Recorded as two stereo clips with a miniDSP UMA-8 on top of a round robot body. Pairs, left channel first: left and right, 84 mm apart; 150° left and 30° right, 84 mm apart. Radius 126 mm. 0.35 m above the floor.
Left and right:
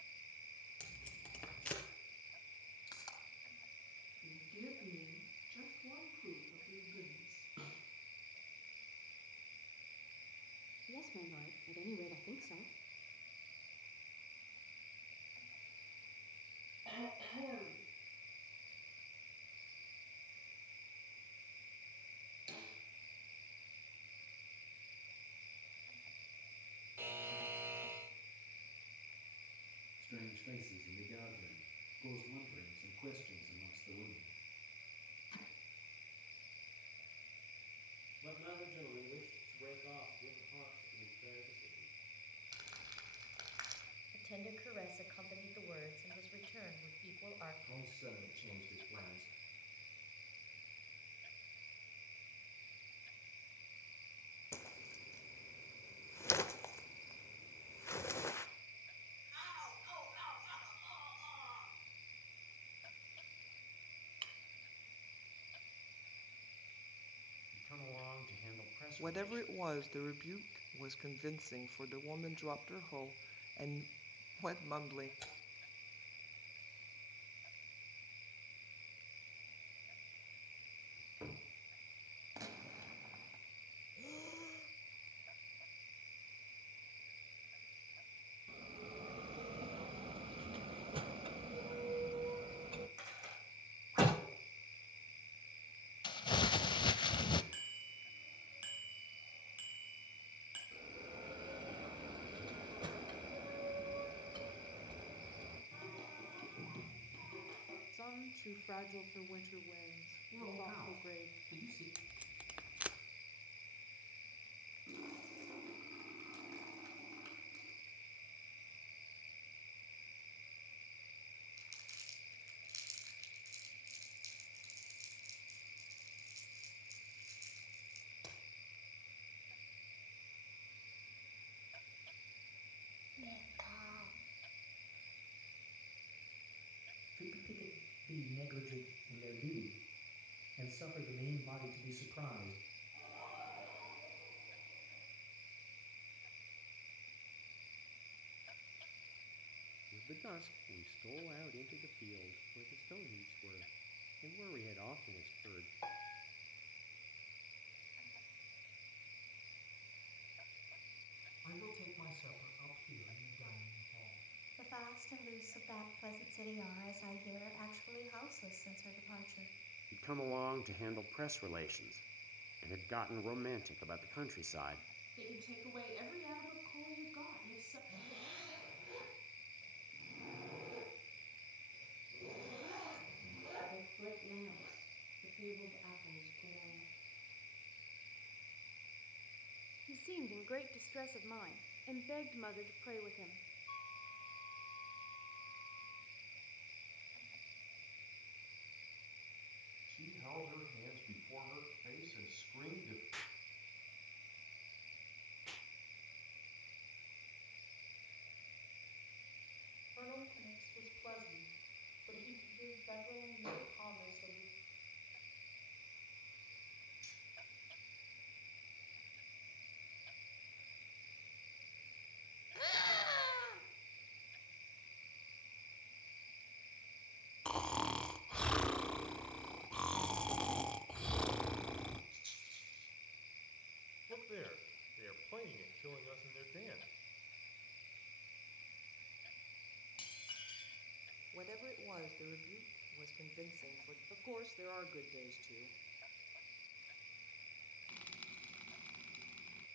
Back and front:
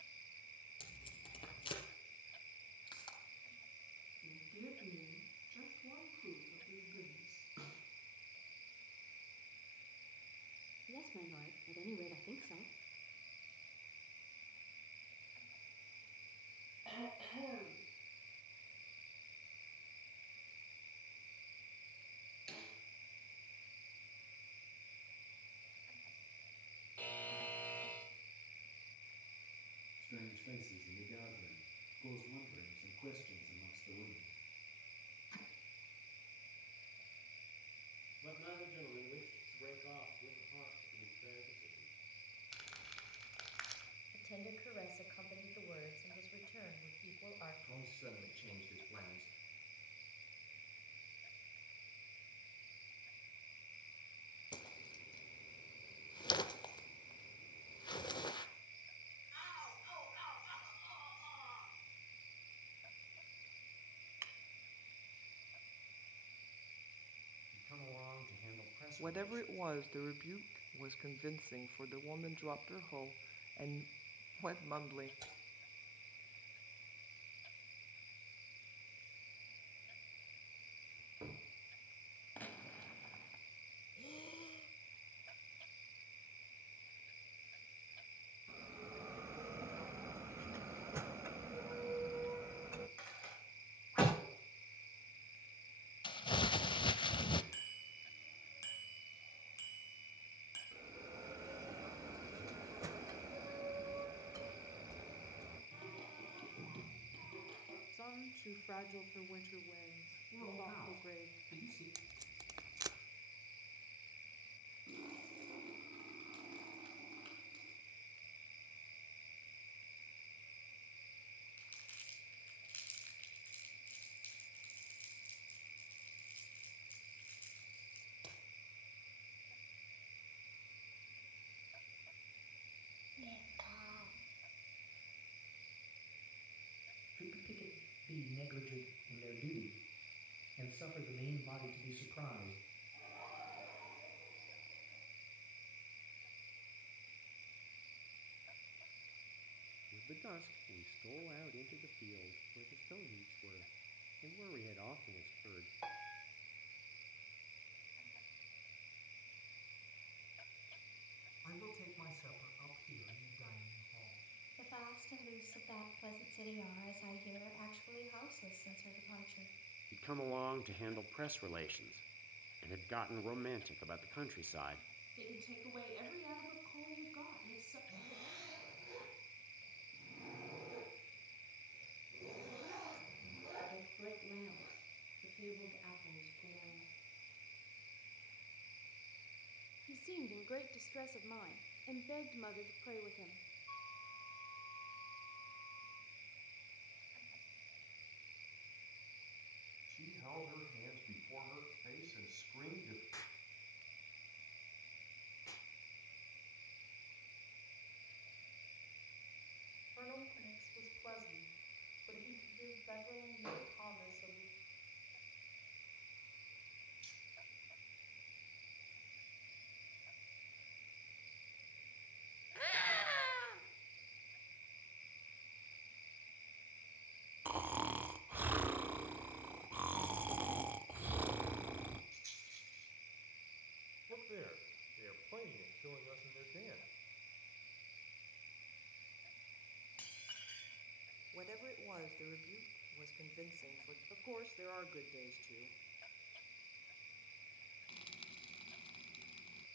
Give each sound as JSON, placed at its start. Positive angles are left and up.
{"t": 0.8, "sound": "tape being pulled", "azimuth_deg": 165, "distance_m": 3.0}
{"t": 2.9, "sound": "a pop", "azimuth_deg": 130, "distance_m": 3.0}
{"t": 4.2, "sound": "a woman speaking", "azimuth_deg": -70, "distance_m": 6.5}
{"t": 7.6, "sound": "a snare drum", "azimuth_deg": -75, "distance_m": 4.5}
{"t": 10.9, "sound": "a woman speaking", "azimuth_deg": 90, "distance_m": 1.6}
{"t": 16.9, "sound": "throat clearing", "azimuth_deg": -110, "distance_m": 6.0}
{"t": 22.5, "sound": "a snare drum", "azimuth_deg": -125, "distance_m": 4.5}
{"t": 27.0, "sound": "a buzzer", "azimuth_deg": -145, "distance_m": 1.8}
{"t": 30.0, "sound": "a man speaking", "azimuth_deg": -150, "distance_m": 9.0}
{"t": 35.3, "sound": "hammering", "azimuth_deg": 115, "distance_m": 3.5}
{"t": 38.2, "sound": "a man speaking", "azimuth_deg": -140, "distance_m": 9.5}
{"t": 42.5, "sound": "crumpling", "azimuth_deg": -120, "distance_m": 3.0}
{"t": 44.1, "sound": "a woman speaking", "azimuth_deg": -170, "distance_m": 3.0}
{"t": 47.6, "sound": "a man speaking", "azimuth_deg": -130, "distance_m": 6.5}
{"t": 54.5, "sound": "a whoosh", "azimuth_deg": 145, "distance_m": 1.1}
{"t": 59.3, "sound": "a shout", "azimuth_deg": -145, "distance_m": 9.5}
{"t": 64.2, "sound": "breaking glass", "azimuth_deg": -90, "distance_m": 1.2}
{"t": 67.5, "sound": "a man speaking", "azimuth_deg": 15, "distance_m": 3.0}
{"t": 69.0, "sound": "a woman speaking", "azimuth_deg": -5, "distance_m": 0.8}
{"t": 75.2, "sound": "tearing paper", "azimuth_deg": 0, "distance_m": 3.0}
{"t": 81.0, "sound": "a cupboard door", "azimuth_deg": -30, "distance_m": 1.9}
{"t": 82.4, "sound": "a gunshot", "azimuth_deg": -140, "distance_m": 0.9}
{"t": 84.0, "sound": "breathing", "azimuth_deg": 140, "distance_m": 0.6}
{"t": 88.5, "sound": "a bell", "azimuth_deg": -90, "distance_m": 0.7}
{"t": 93.0, "sound": "a rattle", "azimuth_deg": -130, "distance_m": 9.5}
{"t": 96.0, "sound": "crumpling", "azimuth_deg": 125, "distance_m": 0.5}
{"t": 97.5, "sound": "a bicycle bell", "azimuth_deg": -160, "distance_m": 3.5}
{"t": 100.7, "sound": "a bell", "azimuth_deg": -70, "distance_m": 1.9}
{"t": 105.7, "sound": "singing", "azimuth_deg": -50, "distance_m": 4.5}
{"t": 107.9, "sound": "a woman speaking", "azimuth_deg": 110, "distance_m": 1.6}
{"t": 110.3, "sound": "a man speaking", "azimuth_deg": -155, "distance_m": 5.0}
{"t": 112.0, "sound": "tape being pulled", "azimuth_deg": -20, "distance_m": 0.7}
{"t": 114.9, "sound": "a splash", "azimuth_deg": -45, "distance_m": 6.0}
{"t": 121.6, "sound": "crumpling", "azimuth_deg": -140, "distance_m": 4.0}
{"t": 128.2, "sound": "a crack", "azimuth_deg": -50, "distance_m": 4.5}
{"t": 133.2, "sound": "a child speaking", "azimuth_deg": -50, "distance_m": 1.1}
{"t": 137.2, "sound": "a man speaking", "azimuth_deg": -140, "distance_m": 3.0}
{"t": 142.9, "sound": "laughter", "azimuth_deg": -85, "distance_m": 10.0}
{"t": 149.9, "sound": "a man speaking", "azimuth_deg": -30, "distance_m": 1.1}
{"t": 155.8, "sound": "a piano", "azimuth_deg": 55, "distance_m": 1.4}
{"t": 161.4, "sound": "a man speaking", "azimuth_deg": 100, "distance_m": 4.0}
{"t": 164.6, "sound": "a woman speaking", "azimuth_deg": 150, "distance_m": 2.5}
{"t": 169.9, "sound": "a man speaking", "azimuth_deg": -75, "distance_m": 0.9}
{"t": 175.2, "sound": "a woman speaking", "azimuth_deg": -60, "distance_m": 4.0}
{"t": 177.9, "sound": "a zipper", "azimuth_deg": -75, "distance_m": 7.0}
{"t": 183.7, "sound": "a woman speaking", "azimuth_deg": -135, "distance_m": 7.0}
{"t": 189.9, "sound": "a woman speaking", "azimuth_deg": 155, "distance_m": 1.2}
{"t": 193.7, "sound": "a flute", "azimuth_deg": 105, "distance_m": 0.5}
{"t": 199.9, "sound": "a man speaking", "azimuth_deg": -70, "distance_m": 3.5}
{"t": 203.1, "sound": "an explosion", "azimuth_deg": 175, "distance_m": 1.5}
{"t": 210.0, "sound": "a woman speaking", "azimuth_deg": 100, "distance_m": 4.0}
{"t": 213.4, "sound": "a gunshot", "azimuth_deg": -105, "distance_m": 7.5}
{"t": 217.0, "sound": "keys jangling", "azimuth_deg": -35, "distance_m": 7.5}
{"t": 222.6, "sound": "a scream", "azimuth_deg": 85, "distance_m": 2.5}
{"t": 227.4, "sound": "snoring", "azimuth_deg": 20, "distance_m": 1.1}
{"t": 232.1, "sound": "a rattle", "azimuth_deg": -85, "distance_m": 9.5}
{"t": 234.1, "sound": "a man speaking", "azimuth_deg": 5, "distance_m": 1.8}
{"t": 240.0, "sound": "dishes clattering", "azimuth_deg": 80, "distance_m": 2.5}
{"t": 241.3, "sound": "a woman speaking", "azimuth_deg": -65, "distance_m": 1.5}
{"t": 244.1, "sound": "a woman speaking", "azimuth_deg": -80, "distance_m": 1.6}
{"t": 247.9, "sound": "frying", "azimuth_deg": 160, "distance_m": 1.0}